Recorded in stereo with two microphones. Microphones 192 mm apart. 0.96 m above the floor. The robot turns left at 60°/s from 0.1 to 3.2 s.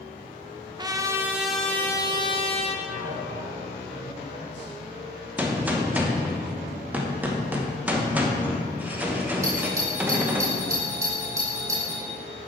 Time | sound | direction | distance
0.8 | a trumpet | 140° right | 0.8 m
2.9 | a man speaking | 45° left (ahead or behind) | 3 m
5.4 | a gunshot | 10° right (ahead or behind) | 0.9 m
9.4 | a doorbell | 15° right (ahead or behind) | 3 m